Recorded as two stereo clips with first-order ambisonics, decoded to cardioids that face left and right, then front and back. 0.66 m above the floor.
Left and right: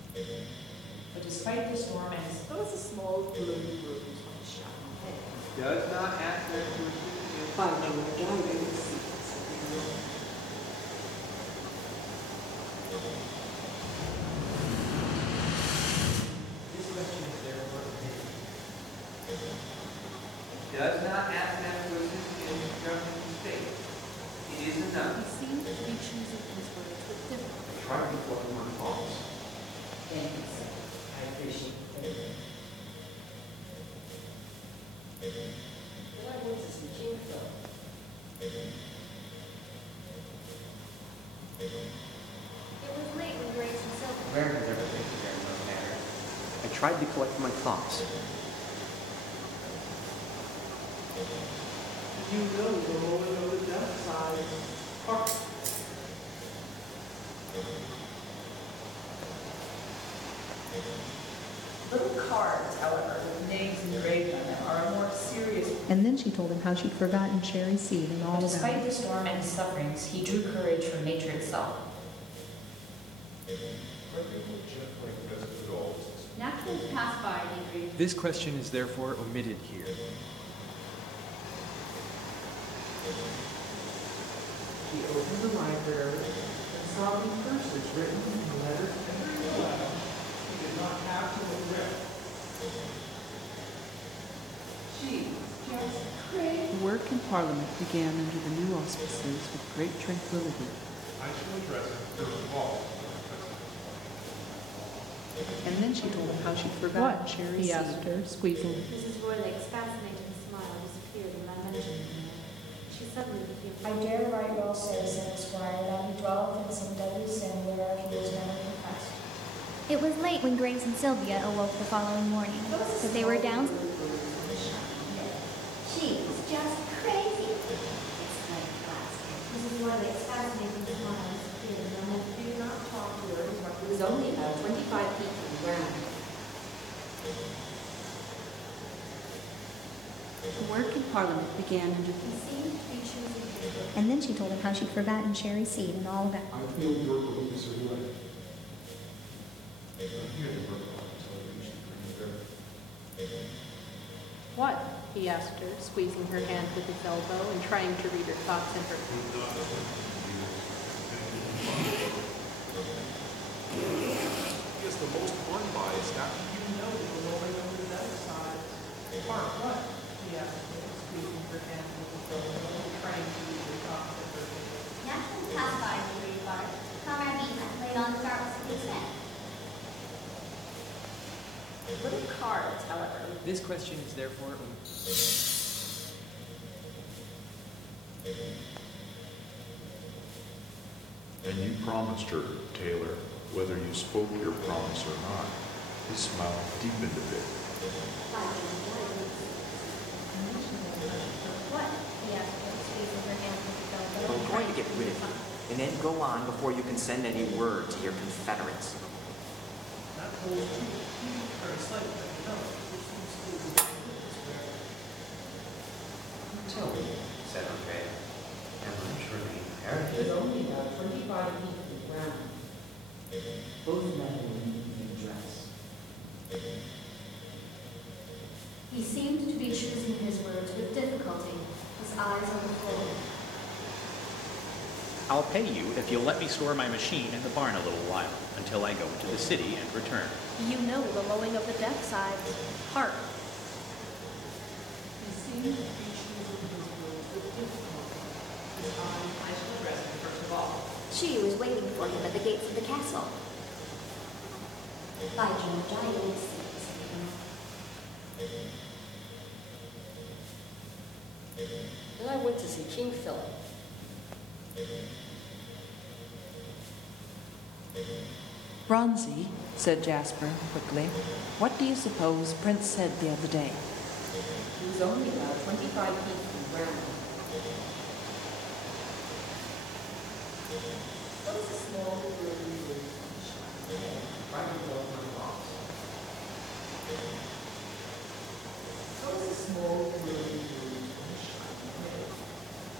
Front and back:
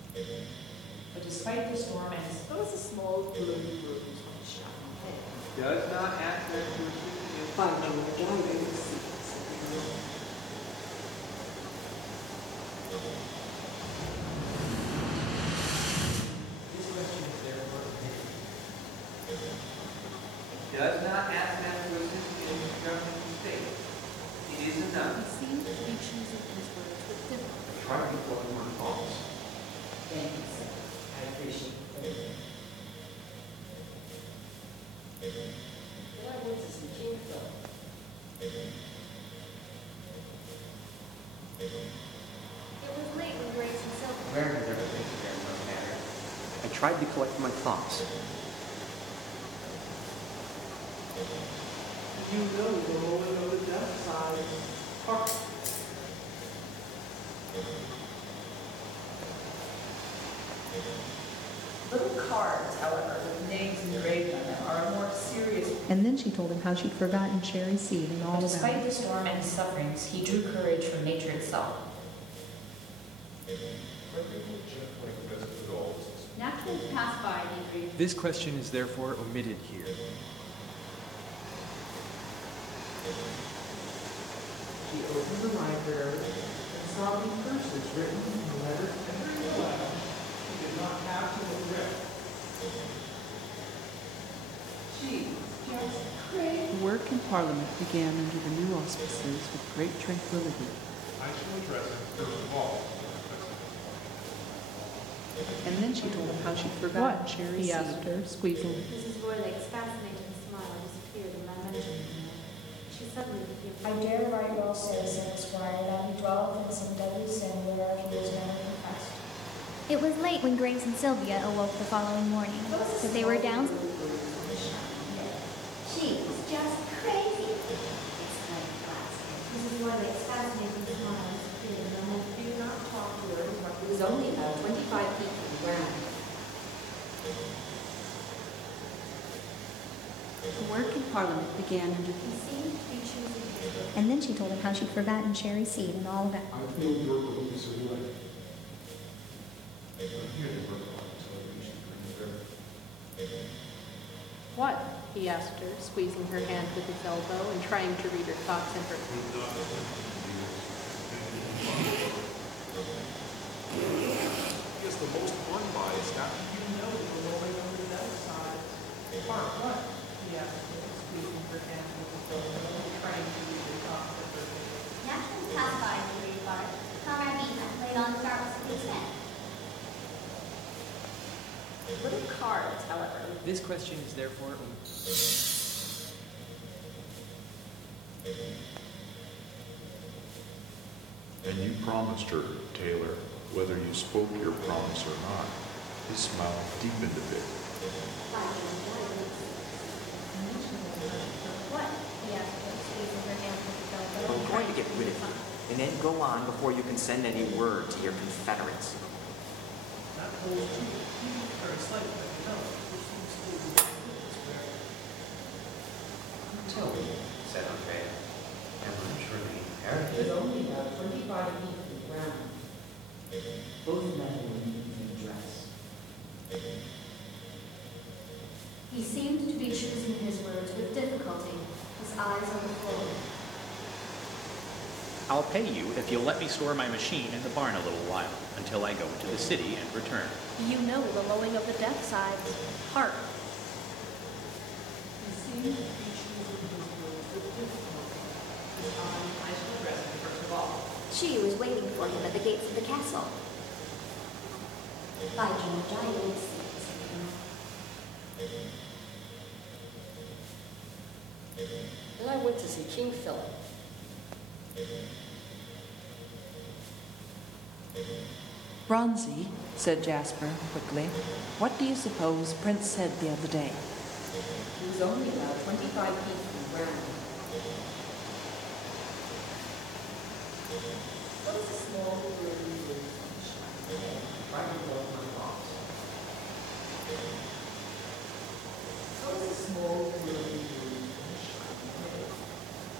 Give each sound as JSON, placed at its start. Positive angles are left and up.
{"t": 1.1, "sound": "a woman speaking", "azimuth_deg": 85, "distance_m": 3.5}
{"t": 2.5, "sound": "a woman speaking", "azimuth_deg": -5, "distance_m": 1.6}
{"t": 5.3, "sound": "a man speaking", "azimuth_deg": 35, "distance_m": 1.3}
{"t": 7.6, "sound": "a woman speaking", "azimuth_deg": 0, "distance_m": 1.5}
{"t": 13.8, "sound": "an explosion", "azimuth_deg": 95, "distance_m": 2.5}
{"t": 16.7, "sound": "a man speaking", "azimuth_deg": 10, "distance_m": 2.5}
{"t": 20.5, "sound": "a man speaking", "azimuth_deg": 175, "distance_m": 5.0}
{"t": 25.1, "sound": "a woman speaking", "azimuth_deg": -150, "distance_m": 1.0}
{"t": 27.7, "sound": "a man speaking", "azimuth_deg": 160, "distance_m": 3.0}
{"t": 30.1, "sound": "a woman speaking", "azimuth_deg": 110, "distance_m": 3.0}
{"t": 36.2, "sound": "a man speaking", "azimuth_deg": 60, "distance_m": 2.5}
{"t": 42.8, "sound": "a woman speaking", "azimuth_deg": 165, "distance_m": 2.5}
{"t": 44.3, "sound": "a man speaking", "azimuth_deg": -115, "distance_m": 4.0}
{"t": 46.6, "sound": "a man speaking", "azimuth_deg": 145, "distance_m": 1.0}
{"t": 52.2, "sound": "a woman speaking", "azimuth_deg": 145, "distance_m": 1.8}
{"t": 55.3, "sound": "a camera shutter", "azimuth_deg": -55, "distance_m": 3.0}
{"t": 61.8, "sound": "a woman speaking", "azimuth_deg": 75, "distance_m": 4.0}
{"t": 65.9, "sound": "a woman speaking", "azimuth_deg": 90, "distance_m": 0.6}
{"t": 68.3, "sound": "a woman speaking", "azimuth_deg": -170, "distance_m": 3.0}
{"t": 74.1, "sound": "a man speaking", "azimuth_deg": 65, "distance_m": 5.0}
{"t": 76.4, "sound": "a woman speaking", "azimuth_deg": -25, "distance_m": 1.7}
{"t": 78.0, "sound": "a man speaking", "azimuth_deg": -145, "distance_m": 0.6}
{"t": 84.8, "sound": "a woman speaking", "azimuth_deg": -60, "distance_m": 2.5}
{"t": 89.0, "sound": "a woman speaking", "azimuth_deg": 80, "distance_m": 6.0}
{"t": 94.9, "sound": "a woman speaking", "azimuth_deg": -145, "distance_m": 1.9}
{"t": 96.7, "sound": "a woman speaking", "azimuth_deg": 175, "distance_m": 0.5}
{"t": 101.2, "sound": "a man speaking", "azimuth_deg": 0, "distance_m": 4.0}
{"t": 105.6, "sound": "a woman speaking", "azimuth_deg": 115, "distance_m": 1.0}
{"t": 107.0, "sound": "a woman speaking", "azimuth_deg": -115, "distance_m": 0.6}
{"t": 108.9, "sound": "a woman speaking", "azimuth_deg": -105, "distance_m": 1.7}
{"t": 113.8, "sound": "a woman speaking", "azimuth_deg": -15, "distance_m": 3.5}
{"t": 119.9, "sound": "a woman speaking", "azimuth_deg": -10, "distance_m": 0.7}
{"t": 122.7, "sound": "a woman speaking", "azimuth_deg": -40, "distance_m": 4.5}
{"t": 125.8, "sound": "a woman speaking", "azimuth_deg": -95, "distance_m": 5.0}
{"t": 129.5, "sound": "a woman speaking", "azimuth_deg": 150, "distance_m": 6.0}
{"t": 132.4, "sound": "a woman speaking", "azimuth_deg": 175, "distance_m": 3.5}
{"t": 133.8, "sound": "a woman speaking", "azimuth_deg": -150, "distance_m": 2.5}
{"t": 140.6, "sound": "a woman speaking", "azimuth_deg": -90, "distance_m": 1.1}
{"t": 142.2, "sound": "a woman speaking", "azimuth_deg": 130, "distance_m": 2.5}
{"t": 143.9, "sound": "a woman speaking", "azimuth_deg": 35, "distance_m": 0.8}
{"t": 146.5, "sound": "a man speaking", "azimuth_deg": -30, "distance_m": 5.0}
{"t": 150.2, "sound": "a man speaking", "azimuth_deg": 140, "distance_m": 6.5}
{"t": 154.6, "sound": "a woman speaking", "azimuth_deg": 55, "distance_m": 1.1}
{"t": 159.1, "sound": "a man speaking", "azimuth_deg": 75, "distance_m": 2.5}
{"t": 161.3, "sound": "a zipper", "azimuth_deg": 170, "distance_m": 2.0}
{"t": 164.8, "sound": "a man speaking", "azimuth_deg": -35, "distance_m": 1.7}
{"t": 166.4, "sound": "a woman speaking", "azimuth_deg": -40, "distance_m": 4.5}
{"t": 169.6, "sound": "a woman speaking", "azimuth_deg": 160, "distance_m": 3.0}
{"t": 175.0, "sound": "a woman speaking", "azimuth_deg": 160, "distance_m": 5.0}
{"t": 182.0, "sound": "a woman speaking", "azimuth_deg": 25, "distance_m": 1.4}
{"t": 183.4, "sound": "a man speaking", "azimuth_deg": 160, "distance_m": 1.0}
{"t": 184.8, "sound": "laughter", "azimuth_deg": 130, "distance_m": 1.4}
{"t": 191.4, "sound": "a man speaking", "azimuth_deg": 165, "distance_m": 1.3}
{"t": 198.3, "sound": "a woman speaking", "azimuth_deg": -165, "distance_m": 1.9}
{"t": 200.3, "sound": "a woman speaking", "azimuth_deg": 130, "distance_m": 4.0}
{"t": 201.7, "sound": "a woman speaking", "azimuth_deg": 65, "distance_m": 2.5}
{"t": 204.3, "sound": "a man speaking", "azimuth_deg": 5, "distance_m": 1.2}
{"t": 210.2, "sound": "a man speaking", "azimuth_deg": 180, "distance_m": 3.0}
{"t": 213.8, "sound": "a pop", "azimuth_deg": -160, "distance_m": 0.7}
{"t": 216.5, "sound": "a man speaking", "azimuth_deg": 180, "distance_m": 3.0}
{"t": 220.1, "sound": "a woman speaking", "azimuth_deg": 100, "distance_m": 3.0}
{"t": 223.9, "sound": "a man speaking", "azimuth_deg": -130, "distance_m": 2.5}
{"t": 228.9, "sound": "a woman speaking", "azimuth_deg": 65, "distance_m": 4.5}
{"t": 235.3, "sound": "a man speaking", "azimuth_deg": 110, "distance_m": 0.8}
{"t": 240.6, "sound": "a woman speaking", "azimuth_deg": 170, "distance_m": 1.0}
{"t": 245.2, "sound": "a woman speaking", "azimuth_deg": -40, "distance_m": 4.0}
{"t": 249.4, "sound": "a man speaking", "azimuth_deg": 110, "distance_m": 6.0}
{"t": 251.1, "sound": "a woman speaking", "azimuth_deg": 30, "distance_m": 1.6}
{"t": 255.4, "sound": "a woman speaking", "azimuth_deg": 80, "distance_m": 4.5}
{"t": 262.2, "sound": "a man speaking", "azimuth_deg": 160, "distance_m": 1.6}
{"t": 268.9, "sound": "a woman speaking", "azimuth_deg": 95, "distance_m": 0.6}
{"t": 274.8, "sound": "a woman speaking", "azimuth_deg": -40, "distance_m": 3.0}
{"t": 281.4, "sound": "a woman speaking", "azimuth_deg": 170, "distance_m": 2.5}
{"t": 284.3, "sound": "a man speaking", "azimuth_deg": 170, "distance_m": 3.0}
{"t": 289.2, "sound": "a woman speaking", "azimuth_deg": -110, "distance_m": 6.0}